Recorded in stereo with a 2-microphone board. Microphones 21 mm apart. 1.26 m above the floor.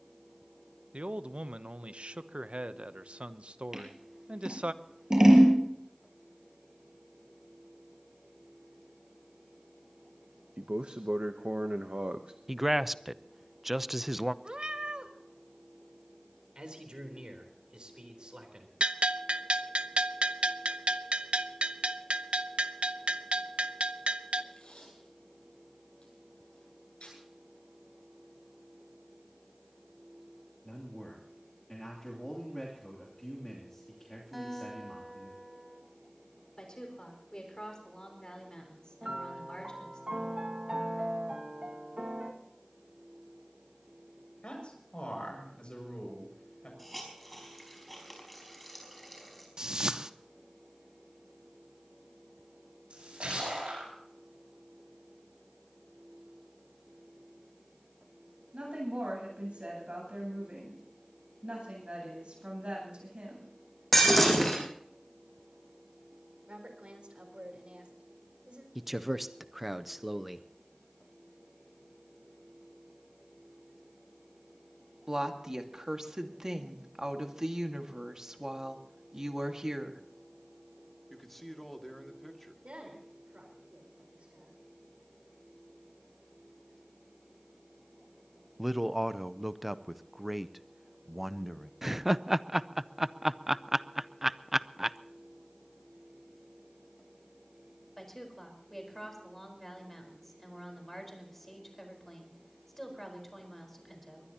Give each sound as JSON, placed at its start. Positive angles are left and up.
{"t": 0.9, "sound": "a man speaking", "side_deg": -80, "distance_m": 0.8}
{"t": 3.7, "sound": "scissors", "side_deg": -30, "distance_m": 5.0}
{"t": 10.6, "sound": "a man speaking", "side_deg": -85, "distance_m": 0.9}
{"t": 12.5, "sound": "a man speaking", "side_deg": -15, "distance_m": 0.6}
{"t": 14.4, "sound": "a cat meowing", "side_deg": -50, "distance_m": 1.6}
{"t": 16.6, "sound": "a man speaking", "side_deg": -50, "distance_m": 3.5}
{"t": 18.8, "sound": "a bell", "side_deg": -75, "distance_m": 0.7}
{"t": 24.5, "sound": "tape being pulled", "side_deg": 60, "distance_m": 10.0}
{"t": 30.6, "sound": "a man speaking", "side_deg": 20, "distance_m": 3.0}
{"t": 34.3, "sound": "a guitar", "side_deg": 0, "distance_m": 5.5}
{"t": 36.6, "sound": "a woman speaking", "side_deg": 45, "distance_m": 5.0}
{"t": 39.0, "sound": "a piano", "side_deg": -55, "distance_m": 1.9}
{"t": 44.4, "sound": "a man speaking", "side_deg": 65, "distance_m": 6.5}
{"t": 46.8, "sound": "a hiss", "side_deg": 5, "distance_m": 5.0}
{"t": 49.6, "sound": "a whoosh", "side_deg": -40, "distance_m": 0.8}
{"t": 52.9, "sound": "a splash", "side_deg": -75, "distance_m": 10.0}
{"t": 58.5, "sound": "a woman speaking", "side_deg": -70, "distance_m": 9.5}
{"t": 63.9, "sound": "breaking glass", "side_deg": 15, "distance_m": 6.0}
{"t": 66.5, "sound": "a woman speaking", "side_deg": -85, "distance_m": 4.0}
{"t": 68.8, "sound": "a man speaking", "side_deg": -5, "distance_m": 0.6}
{"t": 75.1, "sound": "a woman speaking", "side_deg": -30, "distance_m": 1.8}
{"t": 81.1, "sound": "a man speaking", "side_deg": 10, "distance_m": 2.0}
{"t": 82.6, "sound": "a woman speaking", "side_deg": -85, "distance_m": 4.5}
{"t": 88.6, "sound": "a man speaking", "side_deg": -5, "distance_m": 0.6}
{"t": 91.8, "sound": "laughter", "side_deg": -15, "distance_m": 0.5}
{"t": 98.0, "sound": "a woman speaking", "side_deg": 10, "distance_m": 4.5}